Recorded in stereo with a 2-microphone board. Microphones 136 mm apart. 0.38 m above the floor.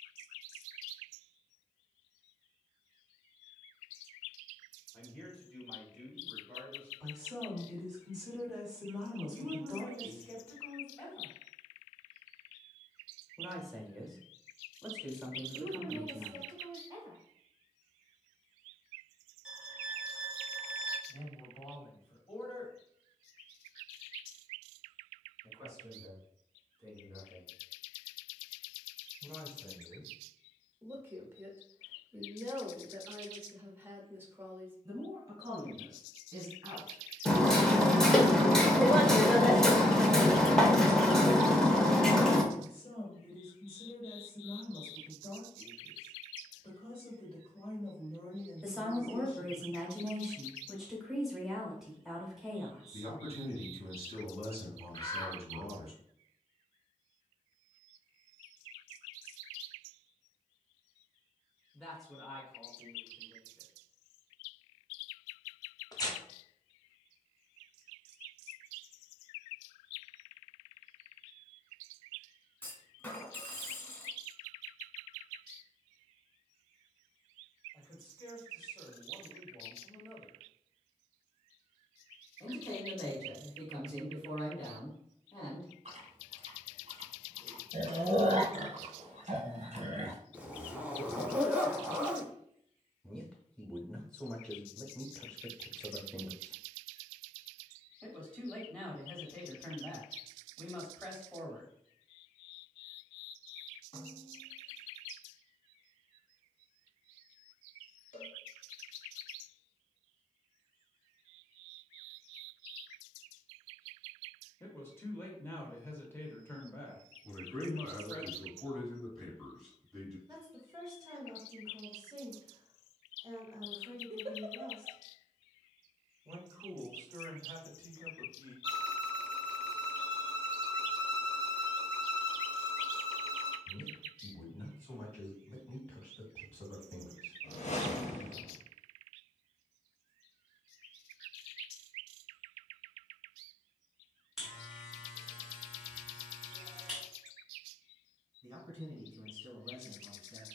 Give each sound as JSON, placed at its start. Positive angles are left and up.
{"t": 4.9, "sound": "a man speaking", "side_deg": 5, "distance_m": 1.7}
{"t": 7.0, "sound": "a woman speaking", "side_deg": 0, "distance_m": 1.7}
{"t": 9.3, "sound": "a woman speaking", "side_deg": 25, "distance_m": 1.7}
{"t": 13.4, "sound": "a man speaking", "side_deg": 0, "distance_m": 0.9}
{"t": 15.5, "sound": "a woman speaking", "side_deg": -25, "distance_m": 1.8}
{"t": 19.4, "sound": "a violin", "side_deg": -5, "distance_m": 0.8}
{"t": 21.1, "sound": "a man speaking", "side_deg": 45, "distance_m": 1.6}
{"t": 25.4, "sound": "a man speaking", "side_deg": -25, "distance_m": 1.6}
{"t": 29.2, "sound": "a man speaking", "side_deg": -5, "distance_m": 1.2}
{"t": 30.8, "sound": "a woman speaking", "side_deg": -15, "distance_m": 0.8}
{"t": 34.9, "sound": "a woman speaking", "side_deg": -30, "distance_m": 1.8}
{"t": 37.2, "sound": "hammering", "side_deg": 5, "distance_m": 0.6}
{"t": 42.5, "sound": "a woman speaking", "side_deg": 40, "distance_m": 1.7}
{"t": 48.6, "sound": "a woman speaking", "side_deg": 0, "distance_m": 1.2}
{"t": 52.9, "sound": "a man speaking", "side_deg": 45, "distance_m": 2.0}
{"t": 54.9, "sound": "a shout", "side_deg": 30, "distance_m": 1.0}
{"t": 61.7, "sound": "a man speaking", "side_deg": 0, "distance_m": 0.8}
{"t": 65.9, "sound": "tearing paper", "side_deg": 30, "distance_m": 0.6}
{"t": 72.6, "sound": "a clunk", "side_deg": 15, "distance_m": 0.7}
{"t": 77.7, "sound": "a man speaking", "side_deg": 30, "distance_m": 1.7}
{"t": 82.4, "sound": "a man speaking", "side_deg": 25, "distance_m": 1.6}
{"t": 85.8, "sound": "chewing", "side_deg": -60, "distance_m": 0.7}
{"t": 90.3, "sound": "a zipper", "side_deg": -10, "distance_m": 0.6}
{"t": 93.0, "sound": "a man speaking", "side_deg": 0, "distance_m": 1.0}
{"t": 98.0, "sound": "a man speaking", "side_deg": 10, "distance_m": 1.8}
{"t": 103.9, "sound": "a snare drum", "side_deg": 35, "distance_m": 1.2}
{"t": 108.1, "sound": "a cowbell", "side_deg": 80, "distance_m": 1.3}
{"t": 114.6, "sound": "a man speaking", "side_deg": 15, "distance_m": 1.0}
{"t": 117.2, "sound": "a man speaking", "side_deg": 5, "distance_m": 1.9}
{"t": 120.3, "sound": "a woman speaking", "side_deg": -25, "distance_m": 1.4}
{"t": 124.1, "sound": "a giggle", "side_deg": -55, "distance_m": 0.6}
{"t": 126.2, "sound": "a man speaking", "side_deg": -25, "distance_m": 0.8}
{"t": 128.6, "sound": "a violin", "side_deg": -30, "distance_m": 0.6}
{"t": 133.7, "sound": "a man speaking", "side_deg": 15, "distance_m": 2.0}
{"t": 137.4, "sound": "a whoosh", "side_deg": 60, "distance_m": 0.6}
{"t": 144.4, "sound": "a buzzer", "side_deg": -5, "distance_m": 1.4}
{"t": 148.4, "sound": "a man speaking", "side_deg": -25, "distance_m": 2.0}